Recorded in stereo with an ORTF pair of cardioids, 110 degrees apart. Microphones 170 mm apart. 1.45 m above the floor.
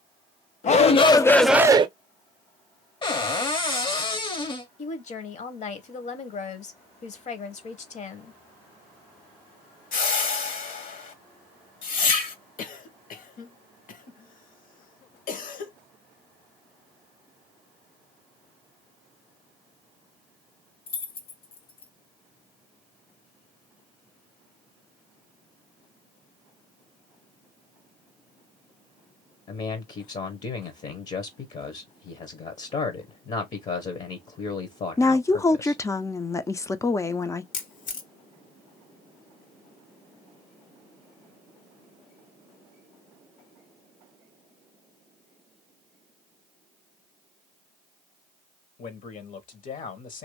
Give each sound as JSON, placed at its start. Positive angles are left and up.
{"t": 0.6, "sound": "a shout", "azimuth_deg": 45, "distance_m": 1.0}
{"t": 3.0, "sound": "a cupboard door", "azimuth_deg": 30, "distance_m": 0.8}
{"t": 4.8, "sound": "a woman speaking", "azimuth_deg": 45, "distance_m": 1.0}
{"t": 9.9, "sound": "a whoosh", "azimuth_deg": 55, "distance_m": 1.2}
{"t": 12.6, "sound": "a cough", "azimuth_deg": 55, "distance_m": 1.1}
{"t": 20.9, "sound": "keys jangling", "azimuth_deg": 65, "distance_m": 1.3}
{"t": 29.5, "sound": "a man speaking", "azimuth_deg": 45, "distance_m": 0.9}
{"t": 35.0, "sound": "a woman speaking", "azimuth_deg": 20, "distance_m": 0.5}
{"t": 37.5, "sound": "a camera shutter", "azimuth_deg": 55, "distance_m": 1.1}
{"t": 48.8, "sound": "a man speaking", "azimuth_deg": 50, "distance_m": 1.1}